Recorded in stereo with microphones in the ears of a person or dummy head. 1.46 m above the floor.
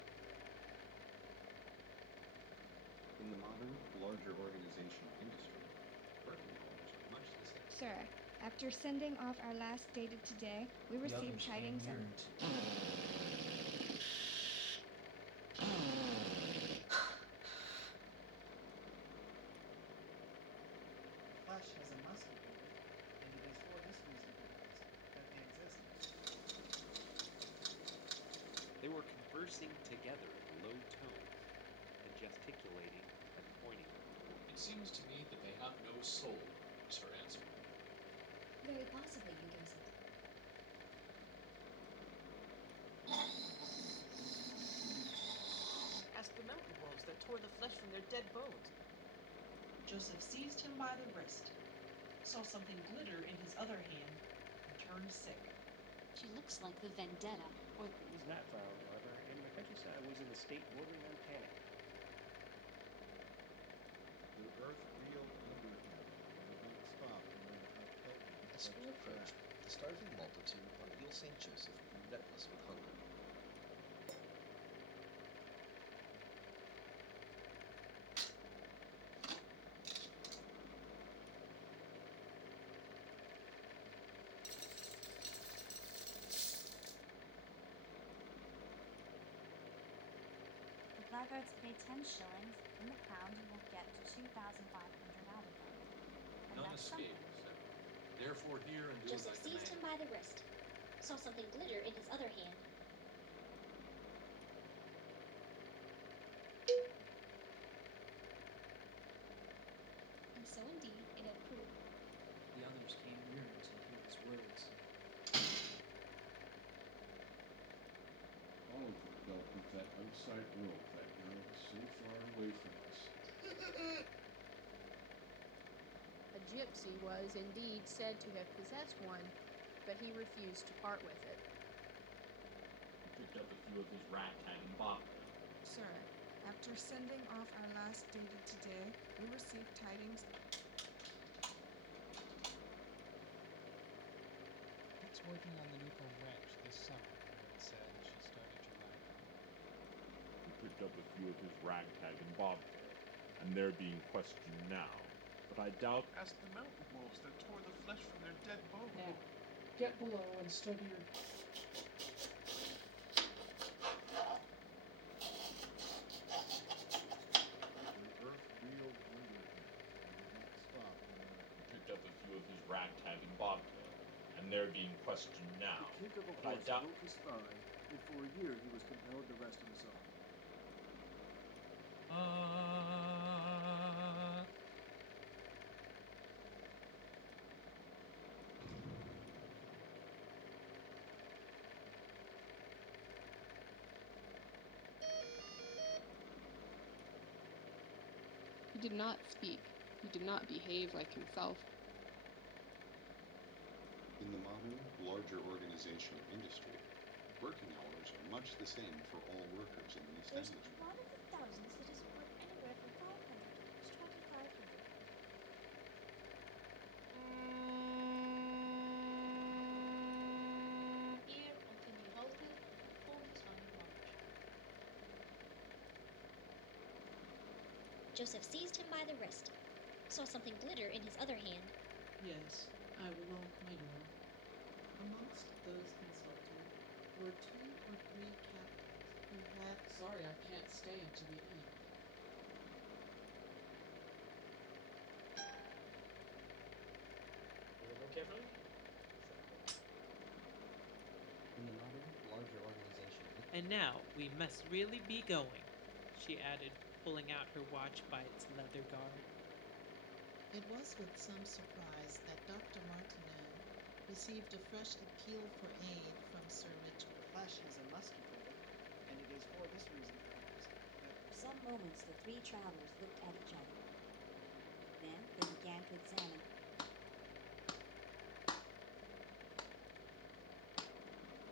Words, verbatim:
In the modern, larger organization industry, much the same. Sir, after sending off our last data today, we received tidings of... Flash has a muscle group, and it is for this reason that they exist. They were conversing together in low tones and gesticulating and pointing. It seems to me that they have no soul, was her answer. Very possibly, you can say. Ask the mountain wolves that tore the flesh from their dead bones. Joseph seized him by the wrist, saw something glitter in his other hand, and turned sick. She looks like the Vendetta, or... It was not found, however, and the countryside was in a state bordering on panic. The earth reeled under him, and it went stop and went up. As school approached, the starving multitude on Ile Saint Joseph grew reckless with hunger. Blackguards pay ten shillings in the pound and will get two thousand five hundred out of them. And none escaped. Therefore, hear and do Joseph seized him by the wrist, saw something glitter in his other hand. And so indeed it had proved. The others came nearer to hear his words. All of them felt with that outside world, that girl was so far away from us. A gypsy was indeed said to have possessed one, but he refused to part with it. He picked up a few of his ragtag and bought them. Sir, after sending off our last data today, we received tidings. It's working on the Newcomb Ranch this summer, Red said as she started to write. He picked up a few of his ragtag and bobtail, and they're being questioned now. But I doubt... Ask the mountain wolves that tore the flesh from their dead bones. Now, get below and study your... The earth reeled under him, and did not stop. He picked up a few of his ragtag and bobtail, and they're being questioned now. The kick of a horse broke his thigh, and for a year he was compelled to rest himself. Uh... He did not speak. He did not behave like himself. In the modern, larger organization of industry, working hours are much the same for all workers in the establishment. There's one of the thousands that isn't worth anywhere from five hundred to twenty-five hundred. Here until he halted for his final march. Joseph seized him by the wrist, saw something glitter in his other hand. Yes, I will lock my door. Amongst those consulted were two or three captains who had... Sorry, I can't stay into the end. Look carefully. In the modern, larger organization. And now, we must really be going, she added, pulling out her watch by its leather guard. It was with some surprise that Doctor Martineau received a fresh appeal for aid from Sir Richard. Flash has a musky bullet, and it is for this reason that... For some moments the three travelers looked at each other. Then they began to examine.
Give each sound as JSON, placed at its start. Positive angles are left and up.
{"t": 3.2, "sound": "a man speaking", "side_deg": -5, "distance_m": 1.1}
{"t": 7.7, "sound": "a woman speaking", "side_deg": -10, "distance_m": 0.7}
{"t": 11.0, "sound": "a man speaking", "side_deg": -15, "distance_m": 4.0}
{"t": 12.4, "sound": "a drill", "side_deg": -75, "distance_m": 2.0}
{"t": 16.9, "sound": "breathing", "side_deg": -30, "distance_m": 0.9}
{"t": 21.3, "sound": "a man speaking", "side_deg": -60, "distance_m": 3.0}
{"t": 25.9, "sound": "ticking", "side_deg": -75, "distance_m": 2.5}
{"t": 28.8, "sound": "a man speaking", "side_deg": 40, "distance_m": 0.7}
{"t": 34.5, "sound": "a man speaking", "side_deg": -30, "distance_m": 7.0}
{"t": 38.6, "sound": "a woman speaking", "side_deg": -40, "distance_m": 6.0}
{"t": 43.1, "sound": "snoring", "side_deg": -65, "distance_m": 2.5}
{"t": 46.1, "sound": "a man speaking", "side_deg": 15, "distance_m": 1.1}
{"t": 49.9, "sound": "a woman speaking", "side_deg": -15, "distance_m": 4.5}
{"t": 56.2, "sound": "a woman speaking", "side_deg": -5, "distance_m": 1.1}
{"t": 58.0, "sound": "a man speaking", "side_deg": -35, "distance_m": 1.1}
{"t": 64.3, "sound": "a man speaking", "side_deg": -75, "distance_m": 1.0}
{"t": 68.5, "sound": "a man speaking", "side_deg": -5, "distance_m": 1.9}
{"t": 74.1, "sound": "a clink", "side_deg": -60, "distance_m": 1.7}
{"t": 78.2, "sound": "a crack", "side_deg": -45, "distance_m": 3.0}
{"t": 84.4, "sound": "a dropped coin", "side_deg": -5, "distance_m": 1.7}
{"t": 90.8, "sound": "a woman speaking", "side_deg": -10, "distance_m": 1.3}
{"t": 96.5, "sound": "a man speaking", "side_deg": -75, "distance_m": 3.0}
{"t": 99.1, "sound": "a woman speaking", "side_deg": -35, "distance_m": 8.5}
{"t": 106.7, "sound": "a cowbell", "side_deg": -45, "distance_m": 1.0}
{"t": 110.3, "sound": "a woman speaking", "side_deg": -50, "distance_m": 2.5}
{"t": 112.5, "sound": "a man speaking", "side_deg": -55, "distance_m": 1.7}
{"t": 115.3, "sound": "a door slam", "side_deg": -35, "distance_m": 8.0}
{"t": 118.7, "sound": "a man speaking", "side_deg": -35, "distance_m": 2.5}
{"t": 123.2, "sound": "laughter", "side_deg": -25, "distance_m": 7.0}
{"t": 126.3, "sound": "a woman speaking", "side_deg": -15, "distance_m": 0.7}
{"t": 133.1, "sound": "a man speaking", "side_deg": -80, "distance_m": 2.5}
{"t": 135.7, "sound": "a woman speaking", "side_deg": -75, "distance_m": 1.2}
{"t": 140.3, "sound": "crushing", "side_deg": -35, "distance_m": 7.5}
{"t": 145.0, "sound": "a man speaking", "side_deg": 35, "distance_m": 0.9}
{"t": 150.5, "sound": "a man speaking", "side_deg": -45, "distance_m": 0.5}
{"t": 156.1, "sound": "a man speaking", "side_deg": 0, "distance_m": 1.2}
{"t": 158.9, "sound": "a woman speaking", "side_deg": -10, "distance_m": 7.5}
{"t": 161.1, "sound": "chopping", "side_deg": -45, "distance_m": 2.0}
{"t": 167.9, "sound": "a man speaking", "side_deg": -75, "distance_m": 1.4}
{"t": 171.6, "sound": "a man speaking", "side_deg": -25, "distance_m": 6.0}
{"t": 175.8, "sound": "a man speaking", "side_deg": 20, "distance_m": 0.9}
{"t": 182.1, "sound": "singing", "side_deg": 65, "distance_m": 0.9}
{"t": 188.6, "sound": "an explosion", "side_deg": -10, "distance_m": 4.5}
{"t": 195.0, "sound": "a doorbell", "side_deg": -85, "distance_m": 1.0}
{"t": 198.7, "sound": "a woman speaking", "side_deg": 30, "distance_m": 0.6}
{"t": 204.2, "sound": "a man speaking", "side_deg": -25, "distance_m": 2.5}
{"t": 210.3, "sound": "a woman speaking", "side_deg": -60, "distance_m": 1.6}
{"t": 217.1, "sound": "a violin", "side_deg": -50, "distance_m": 2.0}
{"t": 221.3, "sound": "a woman speaking", "side_deg": -40, "distance_m": 7.5}
{"t": 228.2, "sound": "a woman speaking", "side_deg": 35, "distance_m": 0.8}
{"t": 232.2, "sound": "a woman speaking", "side_deg": -5, "distance_m": 4.0}
{"t": 235.0, "sound": "a woman speaking", "side_deg": -70, "distance_m": 2.5}
{"t": 239.9, "sound": "a woman speaking", "side_deg": -10, "distance_m": 5.5}
{"t": 245.4, "sound": "a guitar", "side_deg": -10, "distance_m": 6.5}
{"t": 247.8, "sound": "a man speaking", "side_deg": -20, "distance_m": 2.5}
{"t": 249.7, "sound": "breaking glass", "side_deg": -45, "distance_m": 6.5}
{"t": 251.6, "sound": "a man speaking", "side_deg": -10, "distance_m": 7.5}
{"t": 253.5, "sound": "a woman speaking", "side_deg": 45, "distance_m": 0.6}
{"t": 260.5, "sound": "a woman speaking", "side_deg": -65, "distance_m": 1.7}
{"t": 267.2, "sound": "a man speaking", "side_deg": -45, "distance_m": 1.8}
{"t": 271.3, "sound": "a woman speaking", "side_deg": -35, "distance_m": 1.3}
{"t": 275.4, "sound": "a clap", "side_deg": 25, "distance_m": 0.6}